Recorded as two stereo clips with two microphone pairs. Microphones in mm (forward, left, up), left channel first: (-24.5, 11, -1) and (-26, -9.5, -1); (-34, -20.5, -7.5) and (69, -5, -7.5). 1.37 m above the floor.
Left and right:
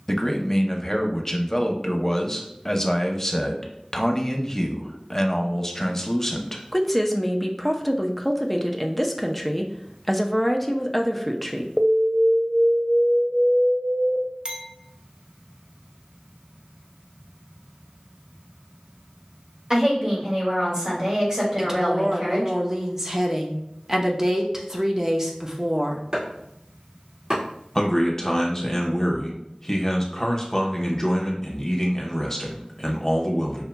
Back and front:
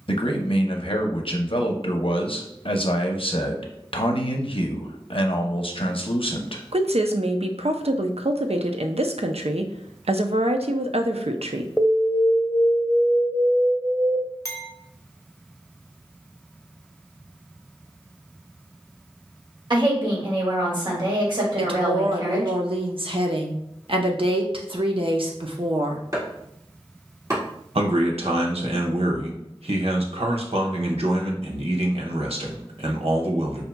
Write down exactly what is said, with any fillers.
The great mane of hair which enveloped her was, as I have said, tawny in hue and almost translucent. Quinces may be profitably cultivated in this country as a variety with other fruit tree. I hate being anywhere on Sunday except in a railway carriage. New Orleans heading, and a date three days before. Hungry at times and weary, he has corresponding enjoyment in eating and resting, and all the wilder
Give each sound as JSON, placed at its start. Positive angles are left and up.
{"t": 0.1, "sound": "a man speaking", "azimuth_deg": 160, "distance_m": 0.7}
{"t": 6.7, "sound": "a woman speaking", "azimuth_deg": 5, "distance_m": 0.5}
{"t": 11.8, "sound": "an alarm", "azimuth_deg": -110, "distance_m": 0.6}
{"t": 14.4, "sound": "a clink", "azimuth_deg": -120, "distance_m": 0.6}
{"t": 19.7, "sound": "a woman speaking", "azimuth_deg": -30, "distance_m": 2.0}
{"t": 21.6, "sound": "a woman speaking", "azimuth_deg": -20, "distance_m": 0.8}
{"t": 26.1, "sound": "chopping", "azimuth_deg": -45, "distance_m": 2.0}
{"t": 27.8, "sound": "a man speaking", "azimuth_deg": 20, "distance_m": 0.9}